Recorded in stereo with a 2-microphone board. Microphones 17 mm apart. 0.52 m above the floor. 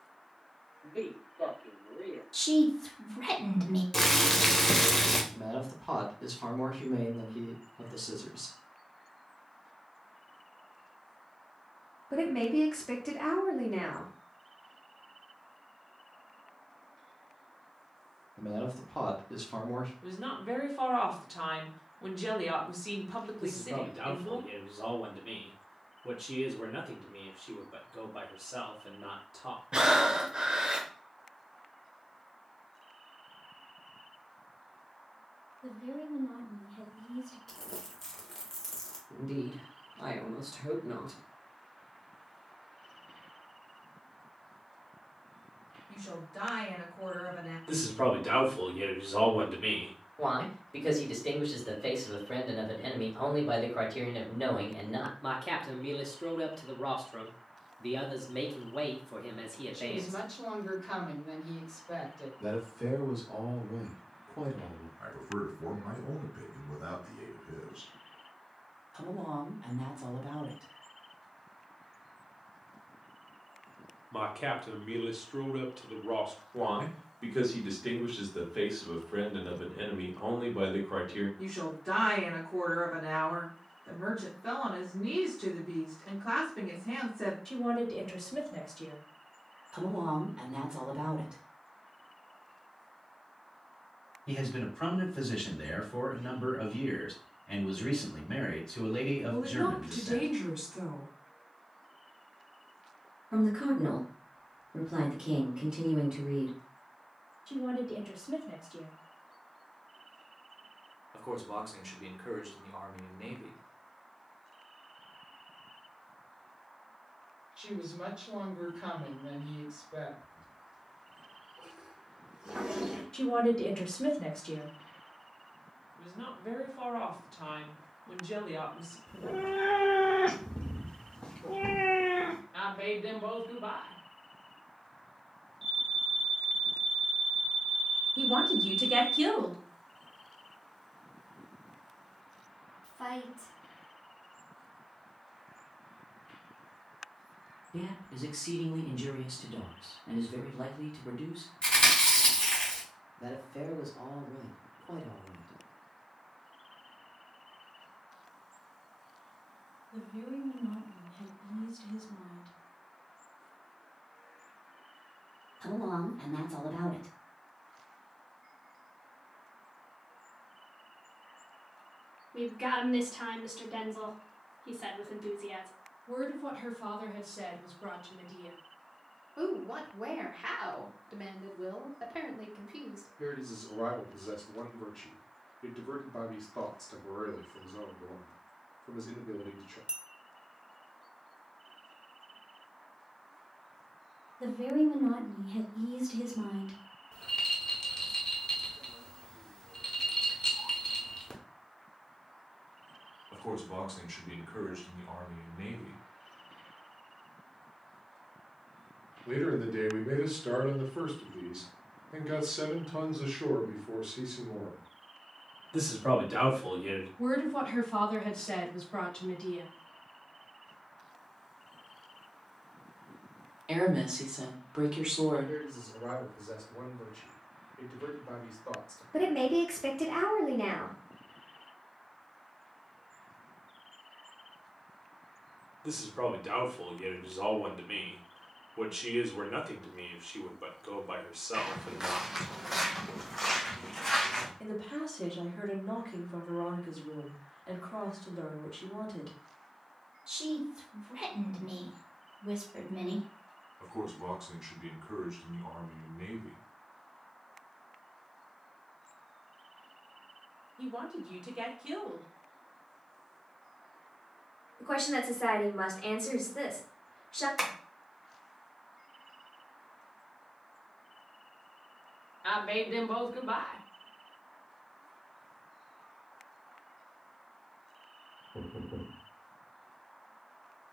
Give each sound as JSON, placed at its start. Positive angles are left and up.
{"t": 0.8, "sound": "a man speaking", "side_deg": 20, "distance_m": 1.6}
{"t": 2.3, "sound": "a woman speaking", "side_deg": 15, "distance_m": 0.8}
{"t": 3.9, "sound": "boiling", "side_deg": 20, "distance_m": 0.6}
{"t": 5.3, "sound": "a man speaking", "side_deg": -15, "distance_m": 1.2}
{"t": 12.1, "sound": "a woman speaking", "side_deg": 15, "distance_m": 0.7}
{"t": 18.4, "sound": "a man speaking", "side_deg": 20, "distance_m": 0.7}
{"t": 20.0, "sound": "a woman speaking", "side_deg": -5, "distance_m": 1.1}
{"t": 23.4, "sound": "a man speaking", "side_deg": -15, "distance_m": 0.8}
{"t": 29.7, "sound": "breathing", "side_deg": -50, "distance_m": 0.5}
{"t": 35.6, "sound": "a woman speaking", "side_deg": 10, "distance_m": 1.7}
{"t": 37.5, "sound": "crumpling", "side_deg": 20, "distance_m": 1.0}
{"t": 39.1, "sound": "a man speaking", "side_deg": -20, "distance_m": 1.0}
{"t": 45.9, "sound": "a woman speaking", "side_deg": 15, "distance_m": 1.9}
{"t": 47.7, "sound": "a man speaking", "side_deg": 15, "distance_m": 1.3}
{"t": 50.2, "sound": "a man speaking", "side_deg": 0, "distance_m": 1.6}
{"t": 55.2, "sound": "a man speaking", "side_deg": 10, "distance_m": 0.7}
{"t": 59.7, "sound": "a woman speaking", "side_deg": 20, "distance_m": 1.8}
{"t": 62.4, "sound": "a man speaking", "side_deg": -10, "distance_m": 1.1}
{"t": 65.0, "sound": "a man speaking", "side_deg": -55, "distance_m": 2.0}
{"t": 68.9, "sound": "a woman speaking", "side_deg": -35, "distance_m": 0.9}
{"t": 74.1, "sound": "a man speaking", "side_deg": -25, "distance_m": 0.6}
{"t": 76.5, "sound": "a man speaking", "side_deg": -20, "distance_m": 1.2}
{"t": 81.4, "sound": "a woman speaking", "side_deg": 10, "distance_m": 1.6}
{"t": 87.5, "sound": "a woman speaking", "side_deg": 20, "distance_m": 1.0}
{"t": 89.7, "sound": "a woman speaking", "side_deg": -65, "distance_m": 1.4}
{"t": 94.3, "sound": "a man speaking", "side_deg": 40, "distance_m": 2.5}
{"t": 99.3, "sound": "a woman speaking", "side_deg": -30, "distance_m": 1.5}
{"t": 103.3, "sound": "a woman speaking", "side_deg": -55, "distance_m": 1.1}
{"t": 107.5, "sound": "a woman speaking", "side_deg": -30, "distance_m": 1.3}
{"t": 111.1, "sound": "a man speaking", "side_deg": -5, "distance_m": 0.9}
{"t": 117.6, "sound": "a woman speaking", "side_deg": -55, "distance_m": 1.7}
{"t": 120.2, "sound": "a toilet flushing", "side_deg": -65, "distance_m": 0.9}
{"t": 123.1, "sound": "a woman speaking", "side_deg": 40, "distance_m": 1.1}
{"t": 126.0, "sound": "a woman speaking", "side_deg": 25, "distance_m": 1.0}
{"t": 129.1, "sound": "a cat meowing", "side_deg": 75, "distance_m": 0.6}
{"t": 132.5, "sound": "a woman speaking", "side_deg": 15, "distance_m": 1.8}
{"t": 135.6, "sound": "an alarm", "side_deg": 25, "distance_m": 2.5}
{"t": 138.2, "sound": "a woman speaking", "side_deg": -40, "distance_m": 0.9}
{"t": 142.8, "sound": "a woman speaking", "side_deg": 30, "distance_m": 1.0}
{"t": 147.7, "sound": "a man speaking", "side_deg": 25, "distance_m": 0.8}
{"t": 151.6, "sound": "chewing", "side_deg": 70, "distance_m": 2.0}
{"t": 153.2, "sound": "a man speaking", "side_deg": 15, "distance_m": 1.2}
{"t": 159.9, "sound": "a woman speaking", "side_deg": 35, "distance_m": 2.0}
{"t": 165.6, "sound": "a woman speaking", "side_deg": 40, "distance_m": 1.3}
{"t": 172.3, "sound": "a woman speaking", "side_deg": -35, "distance_m": 1.5}
{"t": 176.1, "sound": "a woman speaking", "side_deg": -10, "distance_m": 1.1}
{"t": 179.4, "sound": "a woman speaking", "side_deg": -40, "distance_m": 0.9}
{"t": 183.2, "sound": "a man speaking", "side_deg": 15, "distance_m": 0.9}
{"t": 189.9, "sound": "a bell", "side_deg": -65, "distance_m": 0.6}
{"t": 194.4, "sound": "a woman speaking", "side_deg": -30, "distance_m": 1.2}
{"t": 197.1, "sound": "a rattle", "side_deg": 40, "distance_m": 0.8}
{"t": 203.3, "sound": "a man speaking", "side_deg": 0, "distance_m": 1.2}
{"t": 209.2, "sound": "a man speaking", "side_deg": -40, "distance_m": 1.2}
{"t": 215.7, "sound": "a man speaking", "side_deg": -20, "distance_m": 1.2}
{"t": 217.2, "sound": "a woman speaking", "side_deg": 55, "distance_m": 2.5}
{"t": 223.7, "sound": "a woman speaking", "side_deg": -50, "distance_m": 1.2}
{"t": 225.5, "sound": "a man speaking", "side_deg": 45, "distance_m": 2.0}
{"t": 229.1, "sound": "a woman speaking", "side_deg": 0, "distance_m": 0.7}
{"t": 235.8, "sound": "a man speaking", "side_deg": -20, "distance_m": 0.9}
{"t": 241.5, "sound": "footsteps", "side_deg": -50, "distance_m": 0.8}
{"t": 244.6, "sound": "a woman speaking", "side_deg": 20, "distance_m": 1.2}
{"t": 250.3, "sound": "a woman speaking", "side_deg": -60, "distance_m": 1.5}
{"t": 253.8, "sound": "a man speaking", "side_deg": -25, "distance_m": 1.5}
{"t": 260.8, "sound": "a woman speaking", "side_deg": -50, "distance_m": 1.0}
{"t": 264.8, "sound": "a woman speaking", "side_deg": 30, "distance_m": 2.5}
{"t": 267.6, "sound": "tapping", "side_deg": -5, "distance_m": 0.8}
{"t": 272.4, "sound": "a woman speaking", "side_deg": 55, "distance_m": 2.0}
{"t": 278.5, "sound": "knocking", "side_deg": 50, "distance_m": 0.8}